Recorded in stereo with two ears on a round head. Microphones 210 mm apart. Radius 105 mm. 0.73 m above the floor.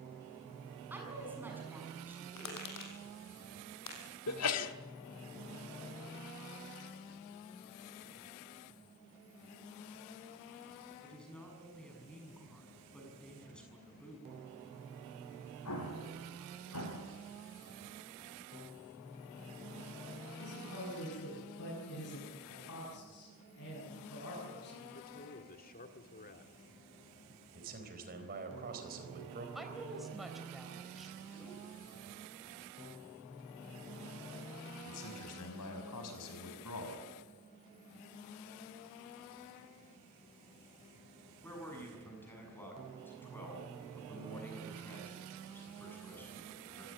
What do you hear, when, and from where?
0.9 s a woman speaking: 10° right (ahead or behind), 7.5 m
2.4 s tapping: 80° left, 4.5 m
4.3 s a sneeze: 75° left (ahead or behind), 1.5 m
11.0 s a woman speaking: 5° left (ahead or behind), 5.5 m
15.7 s an explosion: 80° left, 7.5 m
20.4 s a man speaking: 70° left (ahead or behind), 7.5 m
24.9 s a man speaking: 40° left (ahead or behind), 2 m
27.6 s a man speaking: 40° right (ahead or behind), 4 m
29.6 s a woman speaking: centre (ahead or behind), 4 m
34.9 s a man speaking: 80° left, 5.5 m
41.4 s a man speaking: 10° left (ahead or behind), 7.5 m